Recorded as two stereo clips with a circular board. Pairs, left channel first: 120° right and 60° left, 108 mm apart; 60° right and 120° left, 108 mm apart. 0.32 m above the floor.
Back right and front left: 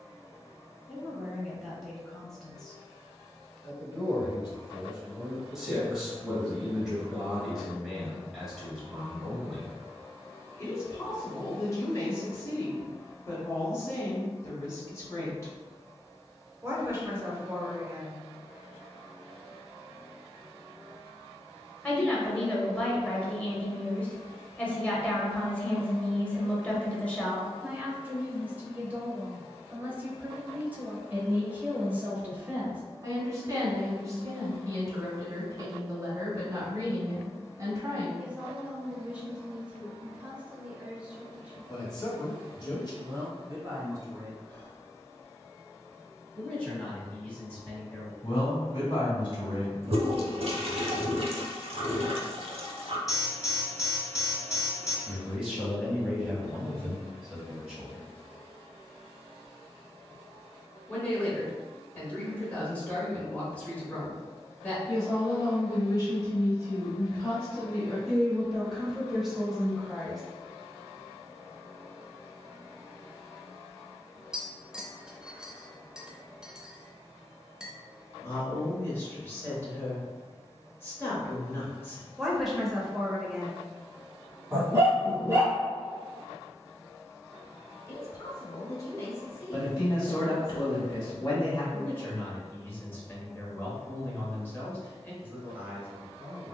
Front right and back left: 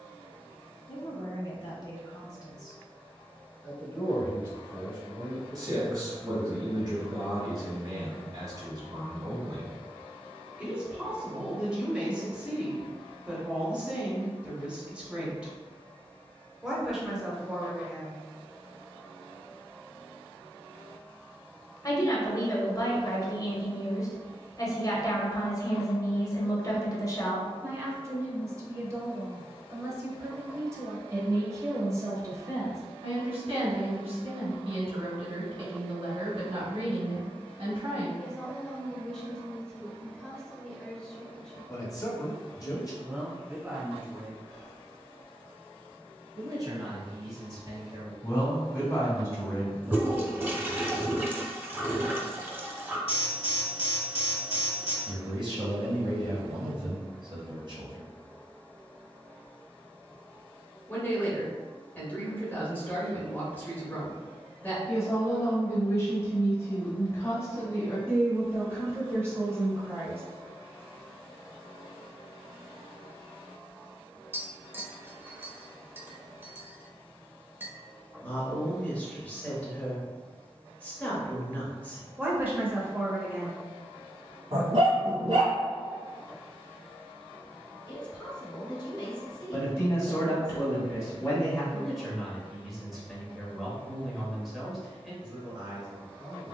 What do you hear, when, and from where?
0.9 s a woman speaking: 35° right, 1.2 m
3.6 s a man speaking: 95° right, 1.7 m
5.5 s a man speaking: 145° left, 1.2 m
10.6 s a woman speaking: 165° right, 1.0 m
16.6 s a woman speaking: 40° left, 0.9 m
21.8 s a woman speaking: 50° right, 1.0 m
27.6 s a woman speaking: 110° left, 0.9 m
31.1 s a woman speaking: 115° left, 1.0 m
33.0 s a woman speaking: 115° left, 2.0 m
38.2 s a woman speaking: 10° left, 0.9 m
41.7 s a man speaking: 95° right, 1.2 m
43.0 s a man speaking: 55° left, 1.3 m
44.5 s whispering: 145° right, 1.0 m
46.4 s a man speaking: 155° left, 1.5 m
48.2 s a man speaking: 115° right, 1.8 m
49.8 s a toilet flushing: 50° left, 0.6 m
53.1 s an alarm: 65° right, 1.5 m
55.1 s a man speaking: 140° left, 1.8 m
60.9 s a man speaking: 80° right, 1.3 m
64.9 s a woman speaking: 100° right, 1.4 m
68.1 s a woman speaking: 145° left, 1.1 m
74.3 s tapping: 130° left, 0.6 m
78.2 s a woman speaking: 110° right, 1.0 m
82.2 s a woman speaking: 145° left, 0.9 m
84.5 s a dog barking: 125° left, 1.1 m
87.9 s a woman speaking: 75° right, 1.6 m
89.5 s a man speaking: 105° right, 1.3 m
91.7 s a man speaking: 150° right, 1.0 m
95.2 s a man speaking: 125° left, 1.7 m